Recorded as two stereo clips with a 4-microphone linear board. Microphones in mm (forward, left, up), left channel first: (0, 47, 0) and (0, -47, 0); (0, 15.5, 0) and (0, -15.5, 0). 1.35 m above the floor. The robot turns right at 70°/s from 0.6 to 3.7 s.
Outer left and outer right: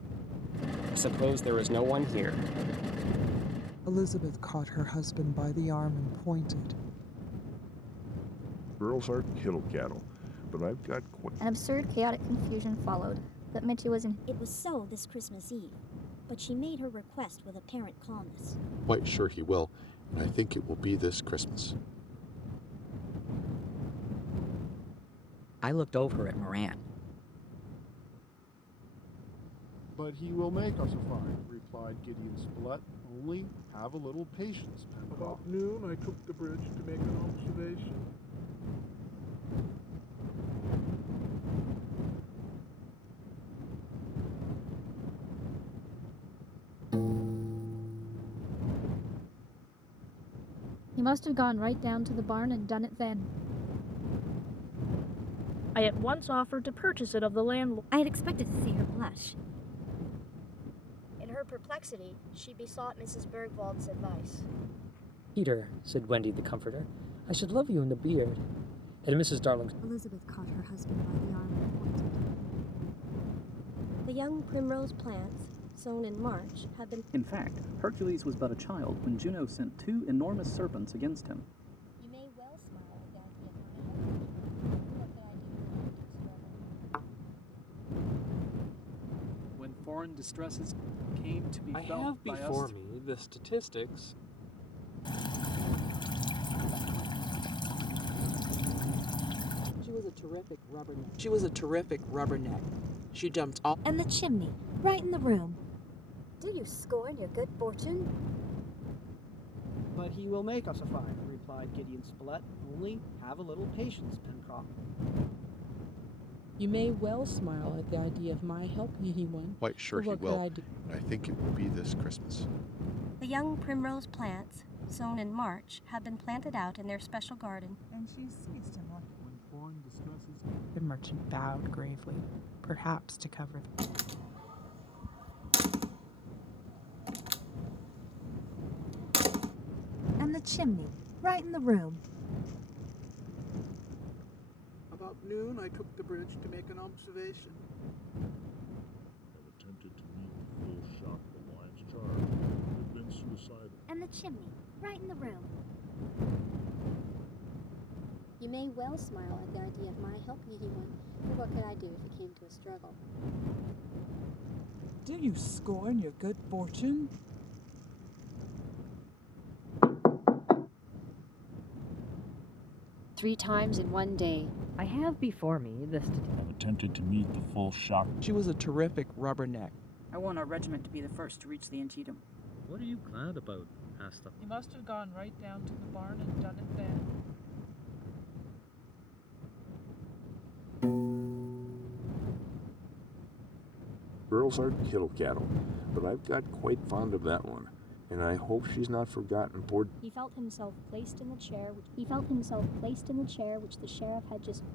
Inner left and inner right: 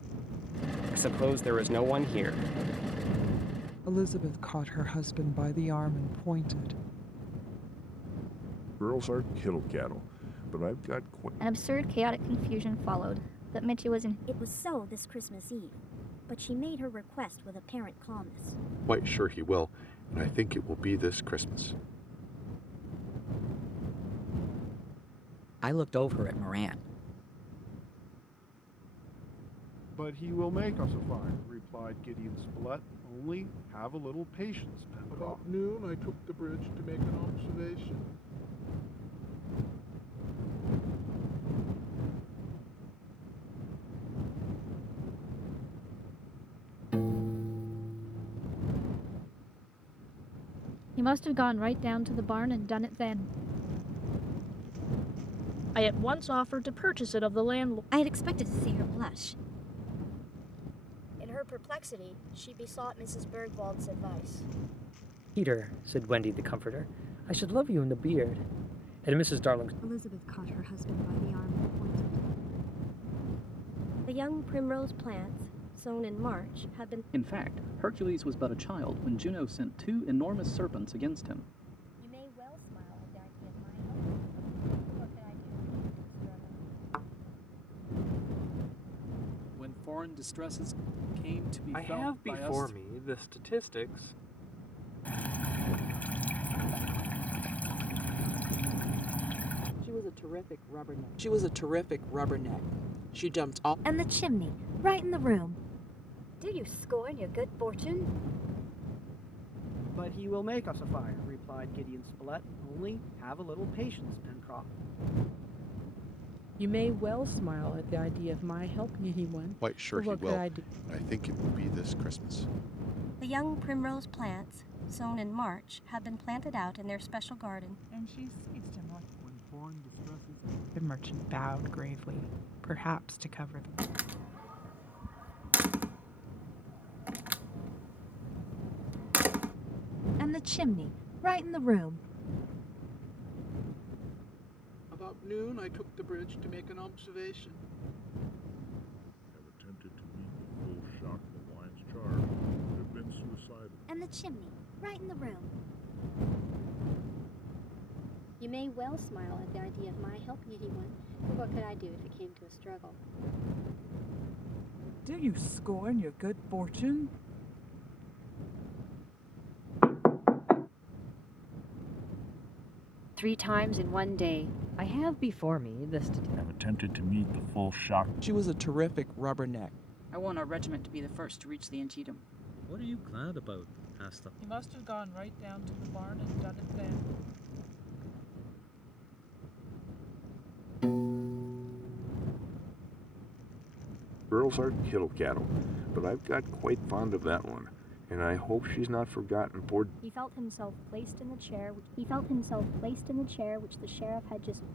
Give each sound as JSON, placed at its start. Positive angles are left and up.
{"t": 0.9, "sound": "a man speaking", "azimuth_deg": -120}
{"t": 3.9, "sound": "a woman speaking", "side_deg": 40}
{"t": 8.8, "sound": "a man speaking", "side_deg": 10}
{"t": 11.4, "sound": "a woman speaking", "side_deg": -40}
{"t": 14.3, "sound": "a woman speaking", "side_deg": 80}
{"t": 18.9, "sound": "a man speaking", "side_deg": 70}
{"t": 25.6, "sound": "a man speaking", "side_deg": 5}
{"t": 29.9, "sound": "a man speaking", "side_deg": 55}
{"t": 35.1, "sound": "a man speaking", "side_deg": 20}
{"t": 46.9, "sound": "a piano", "side_deg": -45}
{"t": 51.0, "sound": "a woman speaking", "side_deg": -40}
{"t": 55.8, "sound": "a woman speaking", "side_deg": 20}
{"t": 57.9, "sound": "a woman speaking", "side_deg": -20}
{"t": 61.2, "sound": "a woman speaking", "side_deg": -5}
{"t": 65.4, "sound": "a man speaking", "side_deg": -55}
{"t": 69.8, "sound": "a woman speaking", "side_deg": 35}
{"t": 74.1, "sound": "a woman speaking", "side_deg": -50}
{"t": 77.1, "sound": "a man speaking", "side_deg": -35}
{"t": 82.0, "sound": "a woman speaking", "side_deg": -65}
{"t": 86.9, "sound": "a thud", "side_deg": 15}
{"t": 89.6, "sound": "a man speaking", "side_deg": -10}
{"t": 91.7, "sound": "a man speaking", "side_deg": 80}
{"t": 95.0, "sound": "dripping", "side_deg": 60}
{"t": 99.8, "sound": "a woman speaking", "side_deg": 65}
{"t": 101.2, "sound": "a woman speaking", "side_deg": 0}
{"t": 103.8, "sound": "a woman speaking", "side_deg": -65}
{"t": 106.4, "sound": "a woman speaking", "side_deg": -45}
{"t": 110.0, "sound": "a man speaking", "side_deg": 75}
{"t": 116.6, "sound": "a woman speaking", "side_deg": -65}
{"t": 119.6, "sound": "a man speaking", "side_deg": 5}
{"t": 123.2, "sound": "a woman speaking", "side_deg": 0}
{"t": 127.9, "sound": "a woman speaking", "side_deg": 35}
{"t": 129.2, "sound": "a man speaking", "side_deg": 70}
{"t": 130.8, "sound": "a woman speaking", "side_deg": 45}
{"t": 133.8, "sound": "a door slam", "side_deg": -85}
{"t": 140.2, "sound": "a woman speaking", "side_deg": -35}
{"t": 144.9, "sound": "a man speaking", "side_deg": 35}
{"t": 149.3, "sound": "a man speaking", "side_deg": 80}
{"t": 153.9, "sound": "a woman speaking", "side_deg": -15}
{"t": 158.4, "sound": "a woman speaking", "side_deg": 45}
{"t": 165.1, "sound": "a woman speaking", "side_deg": -80}
{"t": 169.8, "sound": "knocking", "side_deg": 50}
{"t": 173.2, "sound": "a woman speaking", "side_deg": -55}
{"t": 174.8, "sound": "a man speaking", "side_deg": -15}
{"t": 176.4, "sound": "a man speaking", "side_deg": -85}
{"t": 178.2, "sound": "a woman speaking", "side_deg": 10}
{"t": 180.1, "sound": "a woman speaking", "side_deg": -25}
{"t": 182.7, "sound": "a man speaking", "side_deg": -15}
{"t": 184.4, "sound": "a woman speaking", "side_deg": -10}
{"t": 190.8, "sound": "a piano", "side_deg": -25}
{"t": 194.3, "sound": "a man speaking", "side_deg": -60}
{"t": 200.0, "sound": "a woman speaking", "side_deg": -80}
{"t": 202.0, "sound": "a woman speaking", "side_deg": -80}